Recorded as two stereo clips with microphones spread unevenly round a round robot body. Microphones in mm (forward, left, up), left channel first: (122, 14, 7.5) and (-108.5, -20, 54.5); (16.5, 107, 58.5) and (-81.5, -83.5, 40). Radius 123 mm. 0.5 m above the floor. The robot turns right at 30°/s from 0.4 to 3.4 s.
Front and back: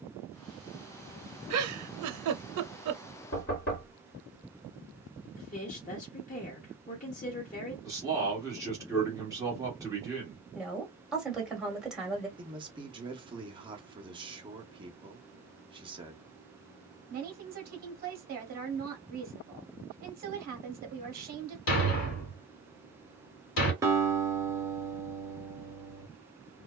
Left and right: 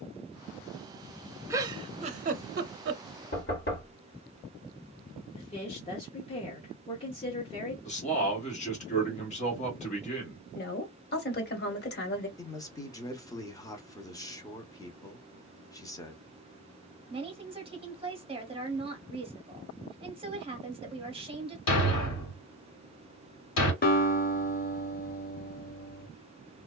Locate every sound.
1.5 s a giggle: 165° left, 0.5 m; by 3.0 s 150° right, 0.5 m
3.3 s knocking: 25° left, 1.6 m; by 4.0 s 30° left, 1.6 m
5.3 s a woman speaking: 5° left, 0.9 m
7.8 s a man speaking: 105° left, 1.5 m
10.6 s a woman speaking: 95° left, 1.4 m
12.4 s a man speaking: 120° left, 0.8 m
17.1 s a woman speaking: 140° right, 1.0 m
21.7 s a thud: 45° left, 1.4 m
23.8 s a guitar: 105° left, 1.2 m